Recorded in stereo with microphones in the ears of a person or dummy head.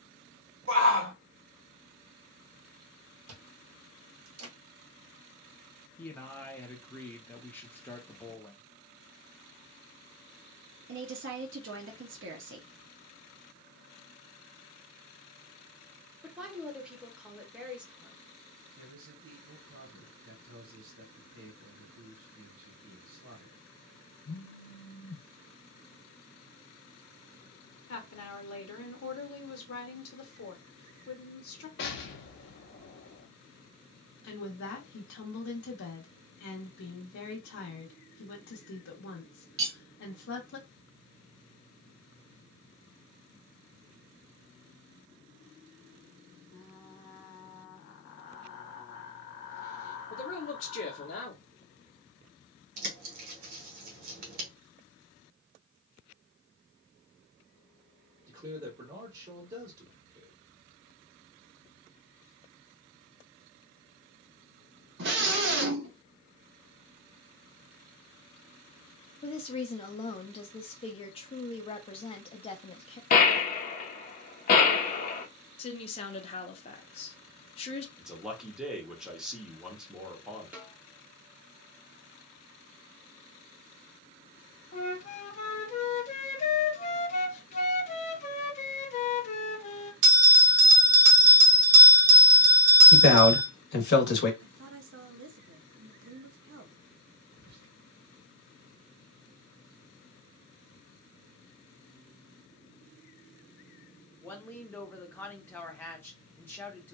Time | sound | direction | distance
0.7 | a shout | 65° right (ahead or behind) | 1.4 m
3.3 | chewing | 85° right | 1.3 m
6.0 | a man speaking | 5° left (ahead or behind) | 0.5 m
10.9 | a woman speaking | 60° right (ahead or behind) | 0.6 m
16.2 | a woman speaking | 5° right (ahead or behind) | 0.9 m
18.8 | a man speaking | 70° right (ahead or behind) | 1.6 m
24.2 | a phone buzzing | 35° left (ahead or behind) | 0.7 m
27.9 | a woman speaking | 75° left (ahead or behind) | 1.0 m
31.8 | an explosion | 50° left (ahead or behind) | 0.8 m
34.2 | a woman speaking | 70° left (ahead or behind) | 0.8 m
39.6 | cutlery clinking | 20° right (ahead or behind) | 0.9 m
46.5 | frying | 50° left (ahead or behind) | 0.9 m
50.1 | a man speaking | 55° left (ahead or behind) | 0.9 m
52.8 | a bird | 50° right (ahead or behind) | 0.8 m
58.3 | a man speaking | 30° right (ahead or behind) | 1.2 m
65.0 | a scream | 55° right (ahead or behind) | 1.0 m
69.2 | a woman speaking | 25° left (ahead or behind) | 0.6 m
73.1 | a gunshot | 50° left (ahead or behind) | 0.7 m
75.6 | a woman speaking | 30° left (ahead or behind) | 0.6 m
78.0 | a man speaking | centre (ahead or behind) | 0.7 m
80.5 | a snare drum | 5° right (ahead or behind) | 0.7 m
84.7 | a flute | 40° left (ahead or behind) | 0.7 m
90.0 | a bell | 60° right (ahead or behind) | 0.8 m
92.9 | a man speaking | 55° left (ahead or behind) | 0.9 m
94.4 | a woman speaking | 70° right (ahead or behind) | 0.6 m
97.3 | whispering | 60° right (ahead or behind) | 1.2 m
104.2 | a woman speaking | 5° left (ahead or behind) | 0.8 m